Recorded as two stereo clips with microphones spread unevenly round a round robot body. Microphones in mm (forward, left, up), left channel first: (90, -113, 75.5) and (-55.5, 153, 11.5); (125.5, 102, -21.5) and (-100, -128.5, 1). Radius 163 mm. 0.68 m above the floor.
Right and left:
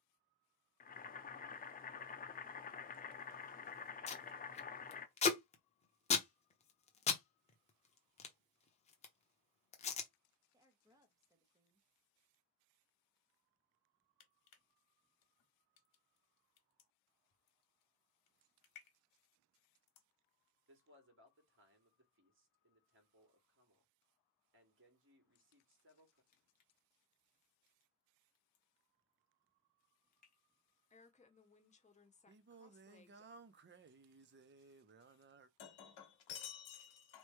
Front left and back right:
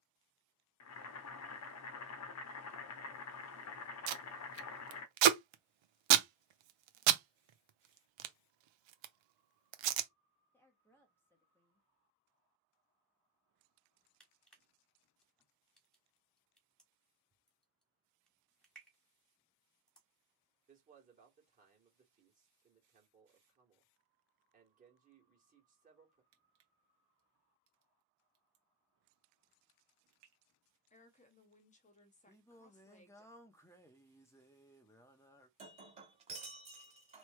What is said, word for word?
This was about the time of the feast in the temple of Kamo, and Genji received several... Erica and the Wind Children sang People think I'm crazy, we're on our...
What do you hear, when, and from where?
0.8 s boiling: 5° left, 0.7 m
4.1 s tape being pulled: 135° right, 0.7 m
10.5 s a woman speaking: 110° left, 0.9 m
14.2 s crushing: 40° right, 1.4 m
20.7 s a man speaking: 160° left, 1.9 m
26.3 s crushing: 130° right, 1.1 m
30.9 s a woman speaking: 10° left, 1.1 m
32.3 s singing: 120° left, 0.6 m
35.6 s breaking glass: 65° right, 1.3 m